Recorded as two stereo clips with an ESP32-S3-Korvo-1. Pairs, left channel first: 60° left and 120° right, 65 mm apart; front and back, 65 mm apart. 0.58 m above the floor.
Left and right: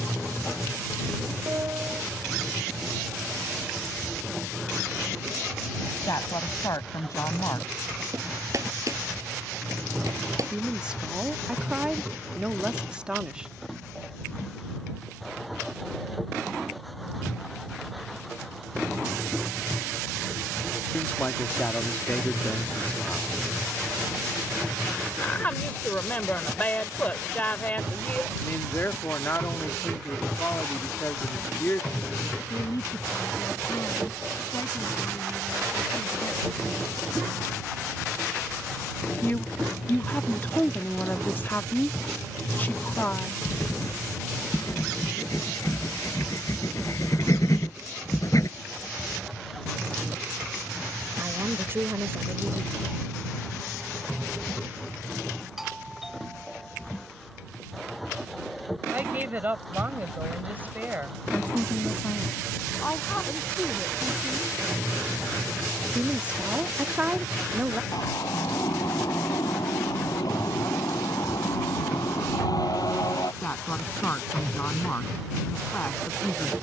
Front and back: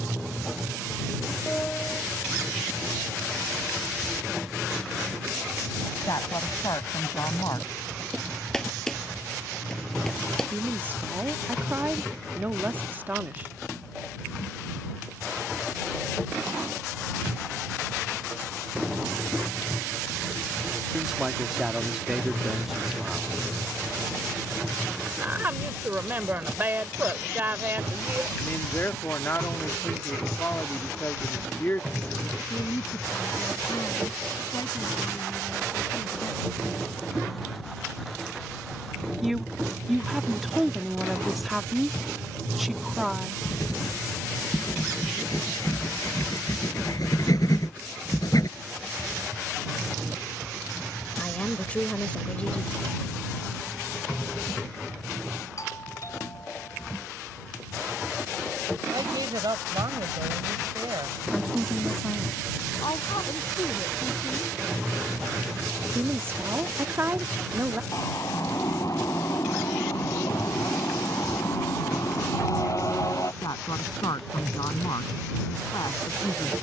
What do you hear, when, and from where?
1.5 s a piano: 70° right
6.1 s a man speaking: 30° left
8.1 s hammering: 85° right
10.5 s a woman speaking: 175° right
20.9 s a man speaking: 100° left
25.2 s a woman speaking: 125° left
28.4 s a man speaking: 30° left
32.5 s a woman speaking: 25° left
39.2 s a woman speaking: 95° left
43.5 s writing: 25° left
51.2 s a woman speaking: 70° right
55.6 s a doorbell: 35° right
58.9 s a woman speaking: straight behind
61.3 s a woman speaking: 75° left
62.8 s a woman speaking: 10° right
66.0 s a woman speaking: 170° right
67.9 s a siren: 35° left; by 73.3 s 40° left
73.4 s a man speaking: straight ahead